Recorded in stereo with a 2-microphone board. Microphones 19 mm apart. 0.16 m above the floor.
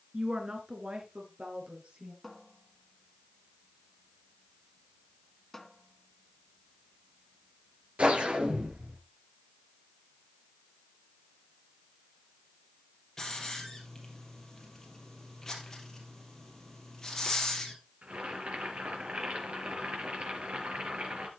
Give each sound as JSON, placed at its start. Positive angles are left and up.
{"t": 0.1, "sound": "a woman speaking", "side_deg": -45, "distance_m": 2.5}
{"t": 2.2, "sound": "a cupboard door", "side_deg": 10, "distance_m": 1.3}
{"t": 8.0, "sound": "a whoosh", "side_deg": -65, "distance_m": 3.0}
{"t": 13.2, "sound": "a hiss", "side_deg": 15, "distance_m": 3.0}
{"t": 18.0, "sound": "boiling", "side_deg": -65, "distance_m": 3.5}